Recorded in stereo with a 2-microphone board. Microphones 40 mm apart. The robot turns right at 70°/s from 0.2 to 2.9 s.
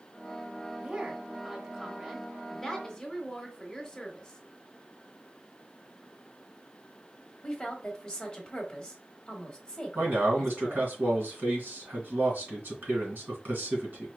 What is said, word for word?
There, replied the comrade, that is your reward for your service. We felt that for such a purpose, almost sacred. By now, Mister Caswell's face had lost its appearance of passivity.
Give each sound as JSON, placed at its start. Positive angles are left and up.
{"t": 0.8, "sound": "a woman speaking", "side_deg": -25, "distance_m": 0.9}
{"t": 7.4, "sound": "a woman speaking", "side_deg": 25, "distance_m": 1.2}
{"t": 9.9, "sound": "a man speaking", "side_deg": -60, "distance_m": 2.5}